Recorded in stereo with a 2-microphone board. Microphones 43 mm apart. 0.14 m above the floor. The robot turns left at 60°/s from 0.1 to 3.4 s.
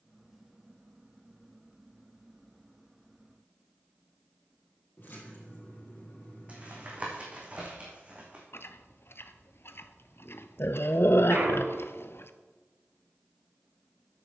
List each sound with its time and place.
5.0 s a splash: 45° left (ahead or behind), 3.5 m
6.5 s tapping: 30° right (ahead or behind), 2.5 m
8.5 s chewing: 65° left (ahead or behind), 0.6 m
11.3 s a clunk: 45° right (ahead or behind), 1.3 m